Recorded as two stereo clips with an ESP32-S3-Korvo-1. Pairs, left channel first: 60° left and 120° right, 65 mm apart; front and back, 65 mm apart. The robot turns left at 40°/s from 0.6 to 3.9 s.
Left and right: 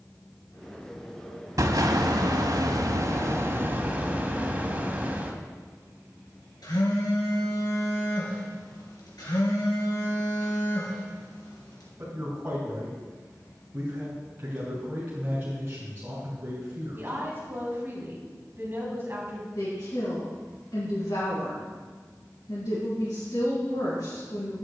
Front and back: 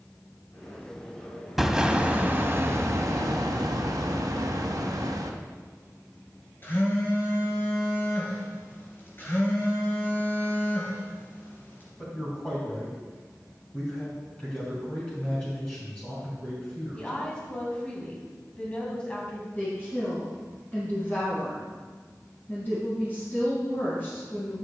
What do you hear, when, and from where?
1.6 s an explosion: 90° right, 1.1 m; by 5.3 s 175° left, 1.1 m
6.6 s a phone buzzing: 55° left, 3 m
12.0 s a man speaking: 65° right, 2.5 m
16.9 s a woman speaking: 70° right, 3 m
19.6 s a woman speaking: 55° left, 3.5 m